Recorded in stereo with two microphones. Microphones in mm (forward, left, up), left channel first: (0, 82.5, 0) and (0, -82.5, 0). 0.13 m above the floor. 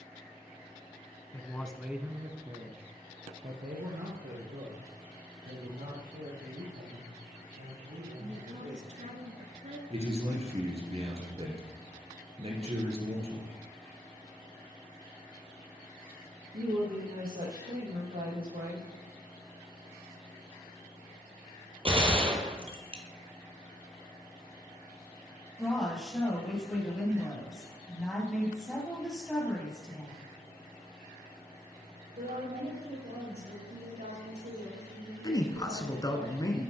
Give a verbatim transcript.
It was laid on his bed, but they were not very good. They did not care to eat them. It is life for you to be out of bed. Nature is mortal. You will be no such thing, replied his wife. Draw a show which way the wind blows, and I've made several discoveries today. There are many people on the possible doubt remain.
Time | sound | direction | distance
1.3 | a man speaking | 15° left (ahead or behind) | 1.1 m
8.2 | a woman speaking | 45° right (ahead or behind) | 1.5 m
9.9 | a man speaking | 35° right (ahead or behind) | 3 m
16.5 | a woman speaking | 60° right (ahead or behind) | 4.5 m
21.9 | a gunshot | 35° right (ahead or behind) | 1.3 m
25.6 | a woman speaking | centre (ahead or behind) | 3 m
32.1 | a woman speaking | 75° right (ahead or behind) | 6 m
35.2 | a man speaking | 25° left (ahead or behind) | 1.4 m